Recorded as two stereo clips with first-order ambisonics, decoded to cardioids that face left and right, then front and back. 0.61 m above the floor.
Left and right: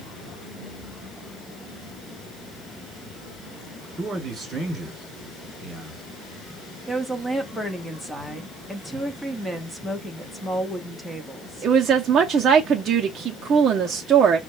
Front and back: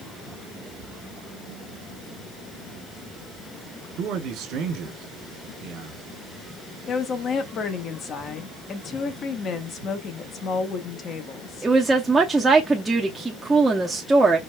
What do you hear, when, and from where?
4.0 s a man speaking: 150° right, 1.8 m
6.9 s a woman speaking: 10° right, 0.8 m
11.6 s a woman speaking: 110° right, 0.7 m